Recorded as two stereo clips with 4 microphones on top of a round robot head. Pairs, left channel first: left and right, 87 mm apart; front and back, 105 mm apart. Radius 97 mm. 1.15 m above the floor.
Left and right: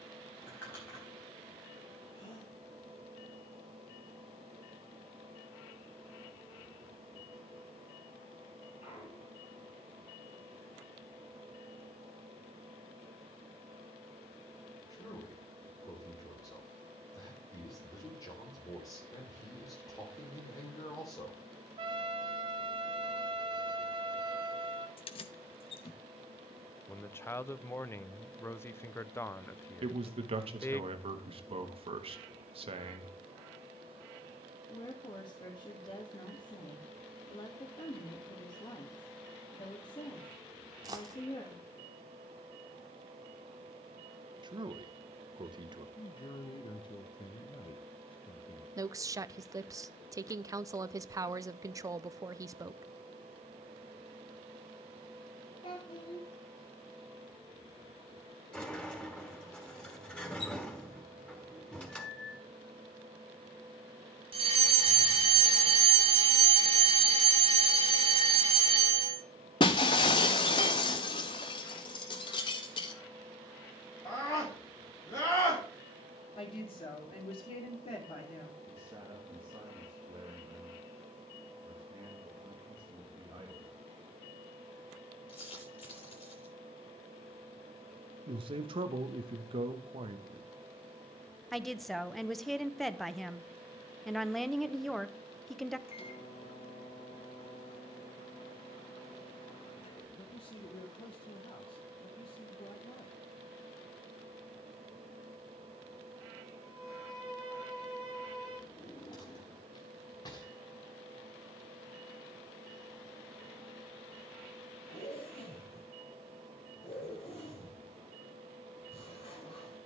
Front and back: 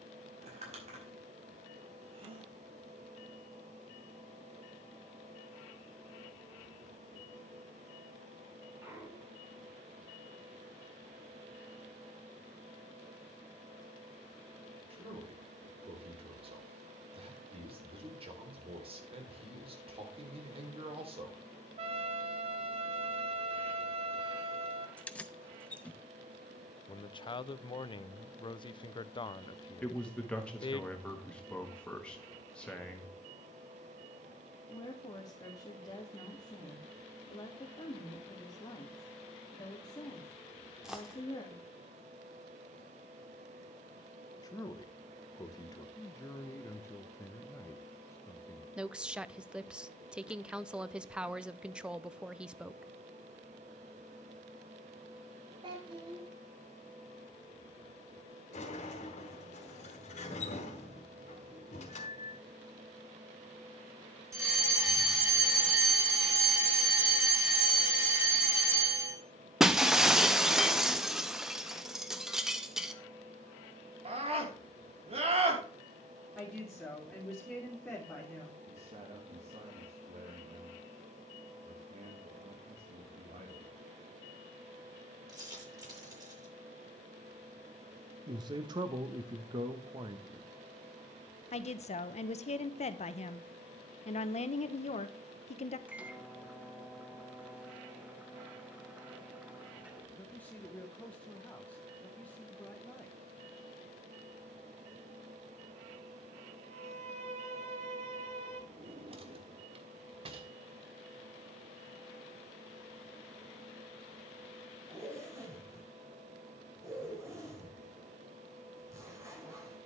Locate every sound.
0.4 s crumpling: 160° left, 5 m
2.1 s a gasp: 145° left, 4 m
8.8 s a clunk: 115° left, 4.5 m
14.9 s a man speaking: 150° left, 3.5 m
21.8 s a trumpet: 135° right, 0.9 m
25.0 s keys jangling: 80° left, 0.7 m
26.9 s a man speaking: 30° left, 0.6 m
29.8 s a man speaking: 80° right, 1.4 m
34.7 s a woman speaking: 55° left, 2.5 m
40.8 s a dropped coin: 95° right, 0.8 m
44.4 s a man speaking: 55° right, 1.1 m
46.0 s a man speaking: 65° left, 0.9 m
48.8 s a woman speaking: 105° right, 0.5 m
55.6 s a child speaking: 135° left, 2 m
58.5 s a sliding door: 15° left, 2.5 m
64.3 s a fire alarm: 110° right, 4 m
69.6 s breaking glass: 95° left, 0.5 m
74.0 s a scream: 155° left, 4 m
76.3 s a woman speaking: 90° left, 3 m
78.7 s a man speaking: 155° right, 2 m
85.3 s a dropped coin: 125° left, 8 m
88.3 s a man speaking: 125° right, 1.0 m
91.5 s a woman speaking: straight ahead, 1.0 m
95.9 s a microwave: 105° left, 1.3 m
100.2 s a man speaking: 75° left, 1.1 m
106.6 s a violin: 175° left, 5.5 m
108.7 s a drawer: 150° left, 1.5 m
114.9 s a zipper: 120° left, 4 m